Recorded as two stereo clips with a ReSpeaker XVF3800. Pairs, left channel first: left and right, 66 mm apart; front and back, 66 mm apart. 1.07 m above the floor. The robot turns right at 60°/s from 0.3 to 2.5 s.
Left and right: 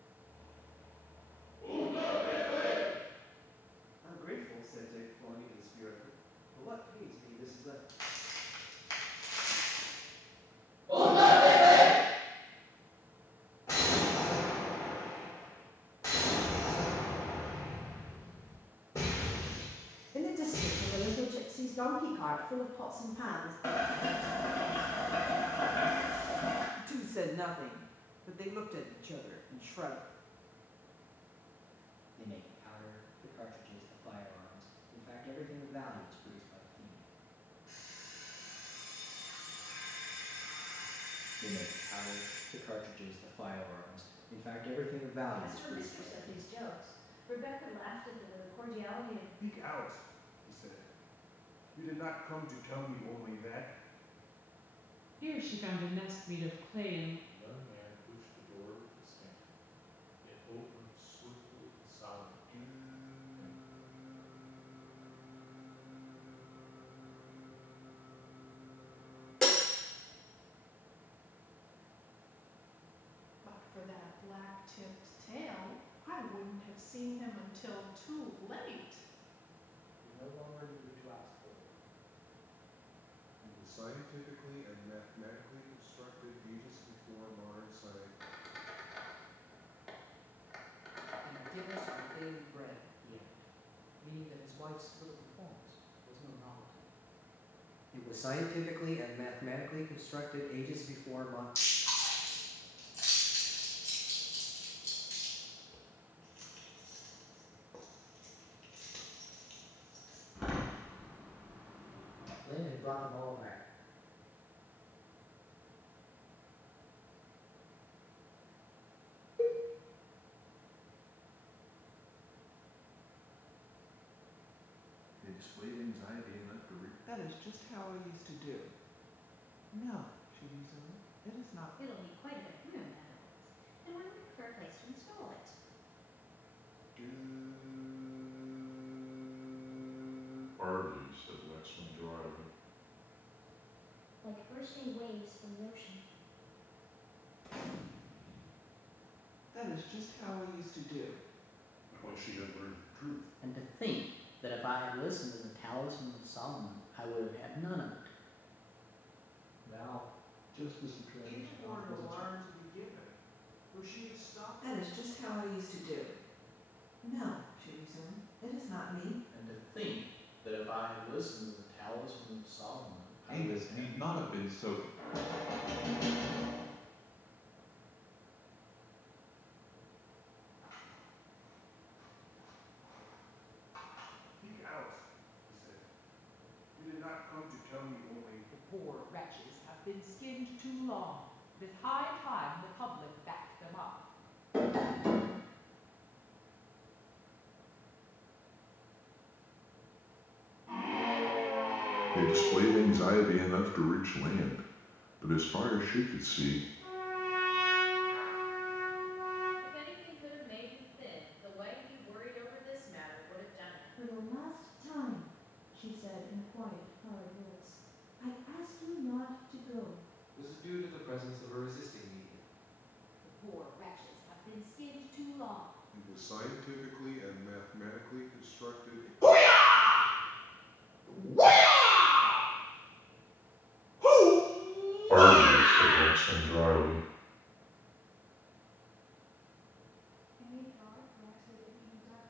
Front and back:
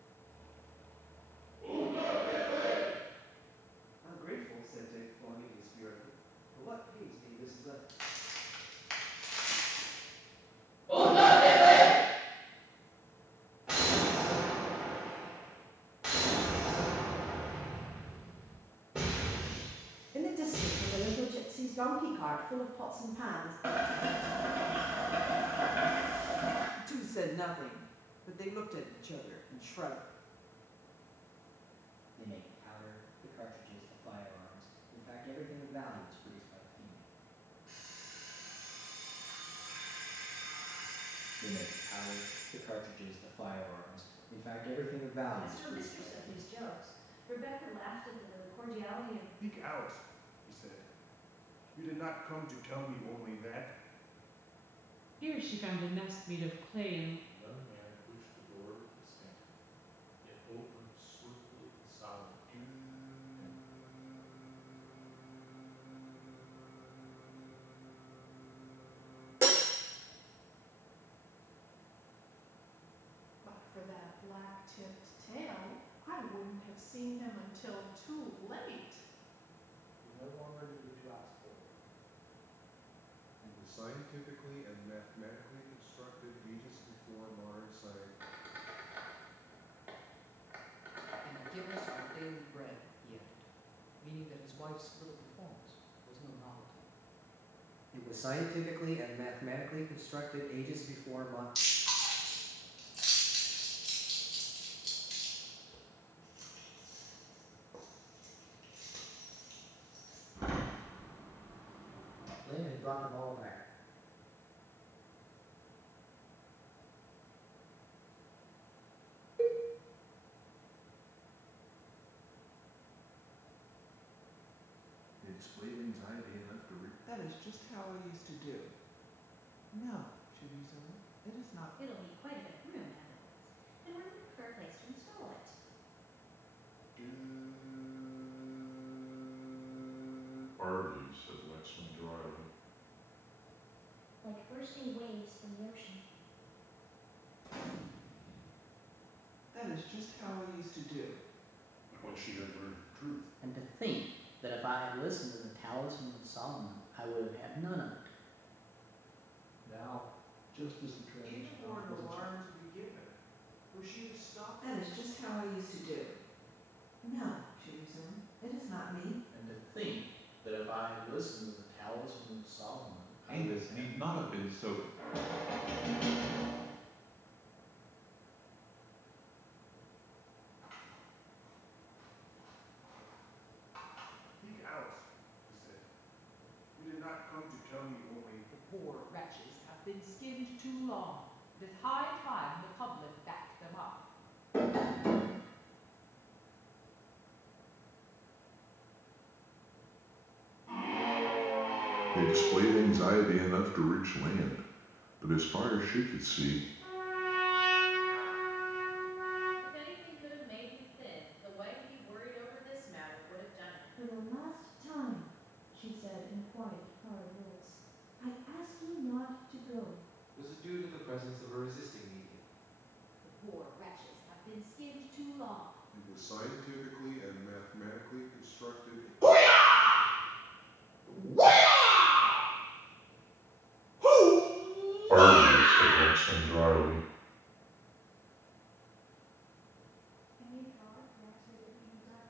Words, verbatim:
Oh, no, get away! I'm grateful, said Dick, fawning in the spirit, but what pains me this is that... Oh, no, get away! In the distance was a little gypsy's donkey cart full of pots and pans. The two said nothing, but they looked at each other and shrugged. They make the powder, the cartridges, the firearms, in fact everything of value is produced by the Fiend. They make the powder, the cartridges, the firearms, in fact everything of value is produced by the Fiend. Master of these jokes. Rebecca laughed at the cordiality of... Speak out, he said. You did not come to tell me only that. Here she found a nest made of clay and... The young man pushed the door with his hand. It opened swiftly and silently. But for that black-tipped tail, I wouldn't have seen him until too late. He no longer needed to ask for it. He was scientifically and mathematically constructed ages before modern science. And give us our daily bread, he added, meaning that his wife's little performance was no novelty. It was scientifically and mathematically constructed ages before modern... Lynn had brought them all back. They displayed anxiety enough to read. That is just how I used to do. No, Chorizo, it is not. It'll need quite a bit of room, Netherlands. And we're looking for a place to install it. Hardly, said Lexman dryly. Like bursting waves from the ocean. That is just how I used to do. When she had learned the truth. And to think that if I had listened to the Talisman of Solomon, I would have had none of it. Now, just as the treasures... Even for an alarm to be given, for she to stop... That is just how I used to do. No, Chorizo, it is not me. And to think that if I had listened to the Talisman of Solomon, I Angus would have need not have been so... Speak out, he said. You did not come to tell me only... The poor wretches have been skinned too long. It is high time the public backed them up. They displayed anxiety enough to reach land, but as far as she could see... If anything could have made him thin, the way he worried over this matter would have done it. For the last time, she said in a quiet, hard voice, I ask you not to go. Was it due to the presence of a resisting medium? The poor wretches have been skinned too long. It was scientifically and mathematically constructed... Hoo-yah! Hoo-yah! Hoo-yah! Hardly, said Lexman dryly. And may God grant her that it be done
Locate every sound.
1.6 s a shout: 105° left, 0.9 m; by 3.1 s 160° left, 0.9 m
4.0 s a man speaking: 60° left, 1.3 m
7.9 s a crack: 80° left, 0.8 m
10.9 s a shout: 80° right, 0.6 m
13.7 s an explosion: 105° left, 1.0 m
20.1 s a woman speaking: 125° left, 1.0 m
23.6 s boiling: 125° left, 0.8 m
26.8 s a woman speaking: 30° right, 0.5 m
32.2 s a man speaking: 165° left, 1.9 m
37.7 s an alarm clock: 80° left, 1.8 m
41.4 s a man speaking: 15° left, 1.0 m
45.4 s a woman speaking: 90° left, 1.7 m
49.4 s a man speaking: 90° left, 0.7 m
55.2 s a woman speaking: 120° right, 0.5 m
57.3 s a man speaking: 120° left, 1.9 m
62.5 s singing: 90° left, 1.8 m
69.4 s breaking glass: 165° left, 0.8 m
73.4 s a woman speaking: 20° left, 0.9 m
80.0 s a man speaking: 135° left, 1.6 m
83.4 s a man speaking: 110° right, 0.5 m
88.2 s a squeak: straight behind, 0.5 m
91.2 s a woman speaking: 80° right, 0.7 m
97.9 s a man speaking: 140° left, 0.6 m
101.5 s chewing: 85° left, 1.0 m
105.7 s keys jangling: 170° left, 0.9 m
110.3 s a door slam: 175° left, 1.3 m
112.5 s a man speaking: 80° left, 1.6 m
119.4 s a cowbell: 80° left, 0.9 m
125.2 s a man speaking: 150° right, 0.7 m
127.1 s a woman speaking: 35° left, 0.6 m
131.8 s a woman speaking: 115° left, 1.4 m
137.0 s singing: 5° right, 0.7 m
140.6 s a man speaking: 25° right, 1.6 m
144.2 s a woman speaking: 60° left, 1.7 m
147.4 s a gunshot: 10° left, 0.6 m
149.5 s a woman speaking: 115° left, 1.7 m
151.9 s a man speaking: 95° left, 1.0 m
153.4 s a man speaking: 135° left, 0.6 m
159.7 s a man speaking: 75° left, 1.0 m
161.2 s a woman speaking: 95° left, 1.3 m
164.6 s a woman speaking: 40° left, 1.3 m
169.3 s a man speaking: 150° left, 1.9 m
173.3 s a man speaking: 115° left, 0.7 m
175.0 s knocking: 70° left, 0.9 m
180.6 s scissors: 80° left, 1.6 m
184.4 s a man speaking: 40° right, 1.6 m
188.5 s a woman speaking: 35° left, 0.7 m
194.5 s tapping: 30° right, 0.8 m
200.7 s a scream: 20° right, 1.4 m
202.1 s a man speaking: 135° left, 0.5 m
206.8 s a trumpet: 70° left, 1.7 m
209.6 s a woman speaking: 40° left, 1.6 m
214.0 s a woman speaking: 125° left, 0.9 m
220.4 s a man speaking: 115° left, 1.4 m
223.2 s a woman speaking: 150° left, 1.2 m
225.9 s a man speaking: 15° left, 0.7 m
229.2 s a shout: 115° left, 1.9 m
235.1 s a man speaking: 135° left, 2.0 m
240.4 s a woman speaking: 40° left, 0.8 m